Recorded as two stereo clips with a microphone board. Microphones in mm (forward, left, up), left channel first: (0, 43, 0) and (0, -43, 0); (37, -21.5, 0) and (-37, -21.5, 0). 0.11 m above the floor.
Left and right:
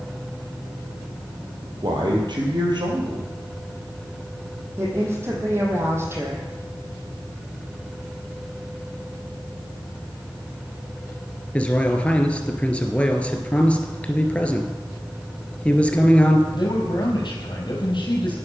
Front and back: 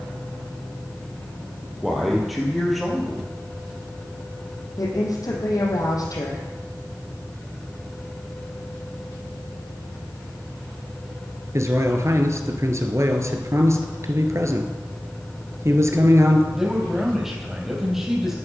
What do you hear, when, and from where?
1.8 s a man speaking: 90° right, 3.5 m
4.8 s a woman speaking: 35° right, 3.5 m
11.5 s a man speaking: 160° left, 2.0 m
16.5 s a man speaking: 95° left, 3.5 m